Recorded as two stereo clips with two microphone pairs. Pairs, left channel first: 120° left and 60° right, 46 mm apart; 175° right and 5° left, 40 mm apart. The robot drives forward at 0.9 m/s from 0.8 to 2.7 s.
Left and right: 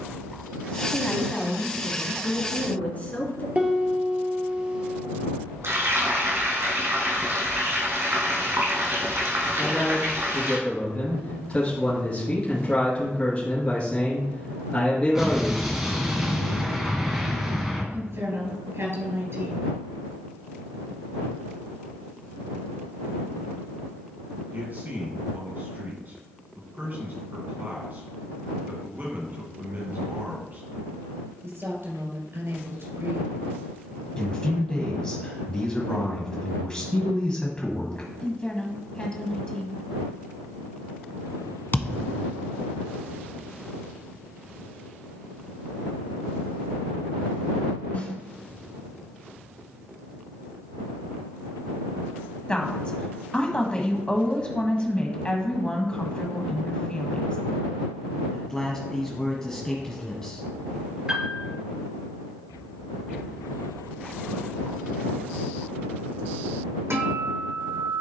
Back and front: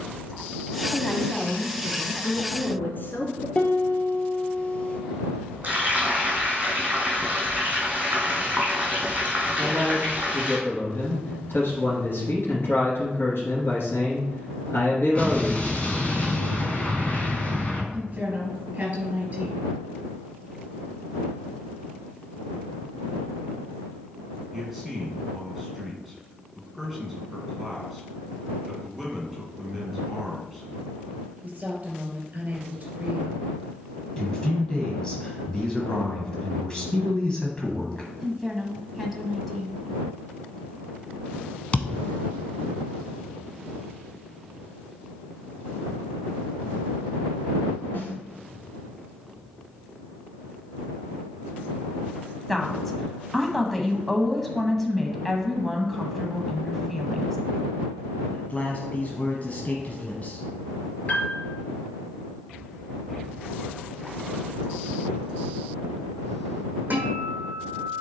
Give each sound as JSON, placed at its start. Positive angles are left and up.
{"t": 0.9, "sound": "a woman speaking", "azimuth_deg": 100, "distance_m": 1.0}
{"t": 3.5, "sound": "a piano", "azimuth_deg": -120, "distance_m": 2.5}
{"t": 5.6, "sound": "frying", "azimuth_deg": -50, "distance_m": 3.5}
{"t": 9.6, "sound": "a man speaking", "azimuth_deg": 180, "distance_m": 2.5}
{"t": 15.2, "sound": "an explosion", "azimuth_deg": -140, "distance_m": 2.5}
{"t": 17.9, "sound": "a woman speaking", "azimuth_deg": -50, "distance_m": 3.5}
{"t": 24.5, "sound": "a man speaking", "azimuth_deg": -80, "distance_m": 2.0}
{"t": 31.4, "sound": "a woman speaking", "azimuth_deg": -50, "distance_m": 3.0}
{"t": 34.2, "sound": "a man speaking", "azimuth_deg": 150, "distance_m": 1.5}
{"t": 38.2, "sound": "a woman speaking", "azimuth_deg": 110, "distance_m": 1.4}
{"t": 41.7, "sound": "a thud", "azimuth_deg": 135, "distance_m": 0.8}
{"t": 47.9, "sound": "a snare drum", "azimuth_deg": 160, "distance_m": 3.0}
{"t": 52.5, "sound": "a woman speaking", "azimuth_deg": 100, "distance_m": 1.3}
{"t": 58.3, "sound": "a man speaking", "azimuth_deg": -170, "distance_m": 1.2}
{"t": 61.1, "sound": "a piano", "azimuth_deg": -130, "distance_m": 2.5}
{"t": 66.9, "sound": "a guitar", "azimuth_deg": -40, "distance_m": 2.0}